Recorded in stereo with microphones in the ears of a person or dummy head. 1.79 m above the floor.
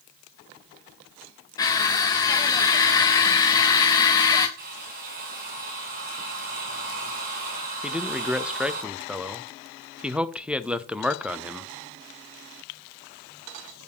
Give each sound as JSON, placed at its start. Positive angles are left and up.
{"t": 1.6, "sound": "crushing", "side_deg": 20, "distance_m": 1.2}
{"t": 4.6, "sound": "a hair dryer", "side_deg": -50, "distance_m": 3.5}
{"t": 7.8, "sound": "a man speaking", "side_deg": -5, "distance_m": 0.6}